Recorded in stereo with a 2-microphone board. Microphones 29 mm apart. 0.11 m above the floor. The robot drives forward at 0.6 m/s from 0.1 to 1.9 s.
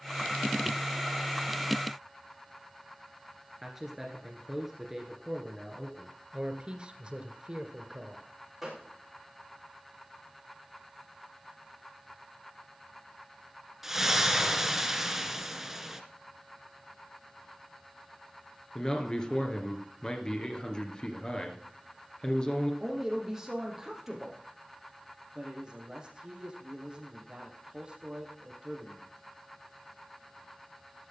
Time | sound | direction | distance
3.6 | a man speaking | 10° right (ahead or behind) | 1.8 m
6.3 | a man speaking | 35° right (ahead or behind) | 1.8 m
8.6 | a gunshot | 5° right (ahead or behind) | 4.5 m
13.8 | a splash | 10° right (ahead or behind) | 1.9 m
18.8 | a man speaking | 30° left (ahead or behind) | 2.5 m
22.8 | a woman speaking | 10° right (ahead or behind) | 4 m
25.4 | a man speaking | 25° right (ahead or behind) | 4.5 m